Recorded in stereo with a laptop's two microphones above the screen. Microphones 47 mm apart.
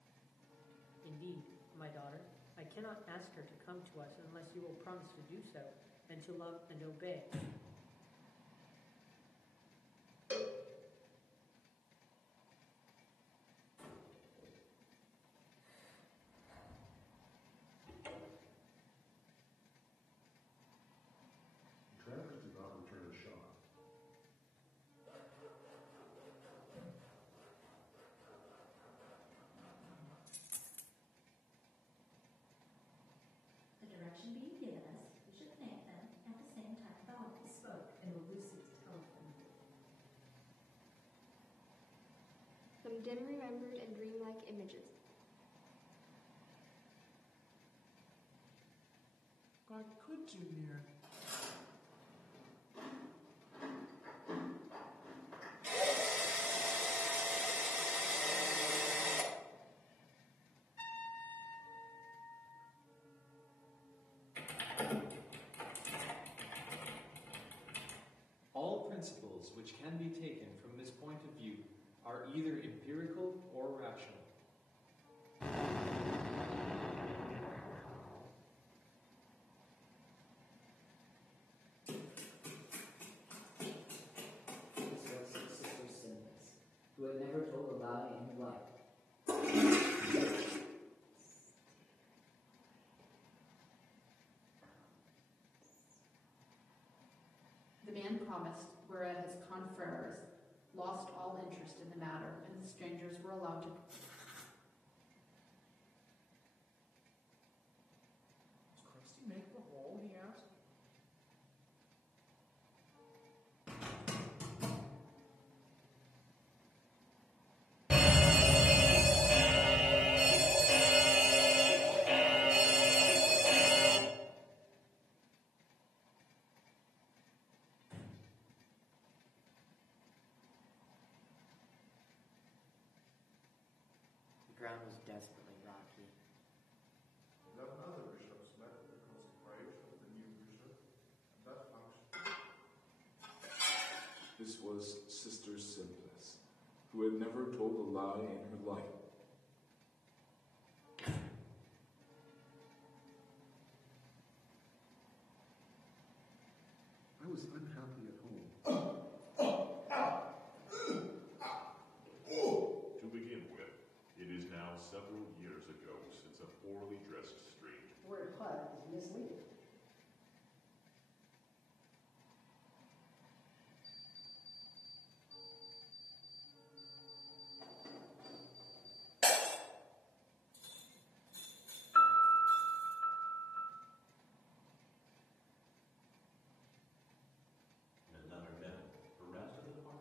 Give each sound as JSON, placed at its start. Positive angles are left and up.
{"t": 1.0, "sound": "a woman speaking", "side_deg": 55, "distance_m": 0.7}
{"t": 7.3, "sound": "breathing", "side_deg": 0, "distance_m": 0.8}
{"t": 10.3, "sound": "a cowbell", "side_deg": -35, "distance_m": 0.9}
{"t": 13.8, "sound": "breathing", "side_deg": 0, "distance_m": 1.9}
{"t": 17.9, "sound": "a cupboard door", "side_deg": -50, "distance_m": 0.9}
{"t": 21.9, "sound": "a man speaking", "side_deg": 40, "distance_m": 1.1}
{"t": 25.1, "sound": "scissors", "side_deg": -5, "distance_m": 3.0}
{"t": 30.3, "sound": "a dropped coin", "side_deg": 45, "distance_m": 0.5}
{"t": 33.8, "sound": "a woman speaking", "side_deg": -55, "distance_m": 1.7}
{"t": 37.4, "sound": "a woman speaking", "side_deg": 65, "distance_m": 4.0}
{"t": 42.8, "sound": "a woman speaking", "side_deg": -30, "distance_m": 0.6}
{"t": 49.7, "sound": "a woman speaking", "side_deg": 5, "distance_m": 0.8}
{"t": 51.0, "sound": "chewing", "side_deg": 10, "distance_m": 3.5}
{"t": 55.6, "sound": "a drill", "side_deg": -45, "distance_m": 1.0}
{"t": 60.8, "sound": "a trumpet", "side_deg": 45, "distance_m": 0.6}
{"t": 64.4, "sound": "typing on a keyboard", "side_deg": 55, "distance_m": 1.1}
{"t": 68.5, "sound": "a man speaking", "side_deg": -50, "distance_m": 1.6}
{"t": 75.4, "sound": "an explosion", "side_deg": 20, "distance_m": 0.7}
{"t": 81.9, "sound": "running footsteps", "side_deg": 35, "distance_m": 1.7}
{"t": 84.9, "sound": "a man speaking", "side_deg": 15, "distance_m": 2.0}
{"t": 89.3, "sound": "a toilet flushing", "side_deg": -55, "distance_m": 1.3}
{"t": 91.2, "sound": "whispering", "side_deg": -10, "distance_m": 3.0}
{"t": 97.8, "sound": "a woman speaking", "side_deg": -10, "distance_m": 2.0}
{"t": 103.9, "sound": "writing", "side_deg": -25, "distance_m": 1.1}
{"t": 108.8, "sound": "a man speaking", "side_deg": -30, "distance_m": 1.0}
{"t": 113.7, "sound": "a zipper", "side_deg": -30, "distance_m": 3.0}
{"t": 117.9, "sound": "a fire alarm", "side_deg": -25, "distance_m": 1.2}
{"t": 127.9, "sound": "breathing", "side_deg": -55, "distance_m": 2.5}
{"t": 134.5, "sound": "a man speaking", "side_deg": 35, "distance_m": 0.5}
{"t": 137.4, "sound": "a man speaking", "side_deg": 55, "distance_m": 3.0}
{"t": 142.1, "sound": "dishes clattering", "side_deg": 55, "distance_m": 2.0}
{"t": 144.4, "sound": "a man speaking", "side_deg": -10, "distance_m": 1.4}
{"t": 151.0, "sound": "breathing", "side_deg": -25, "distance_m": 0.7}
{"t": 157.2, "sound": "a man speaking", "side_deg": -35, "distance_m": 0.9}
{"t": 158.7, "sound": "a shout", "side_deg": 60, "distance_m": 3.5}
{"t": 163.0, "sound": "a man speaking", "side_deg": -50, "distance_m": 2.0}
{"t": 168.0, "sound": "a man speaking", "side_deg": 60, "distance_m": 1.6}
{"t": 173.8, "sound": "an alarm clock", "side_deg": -75, "distance_m": 3.0}
{"t": 179.2, "sound": "breaking glass", "side_deg": -15, "distance_m": 3.0}
{"t": 180.5, "sound": "a clink", "side_deg": 65, "distance_m": 2.5}
{"t": 181.9, "sound": "a piano", "side_deg": 50, "distance_m": 0.8}
{"t": 188.1, "sound": "a man speaking", "side_deg": 5, "distance_m": 3.0}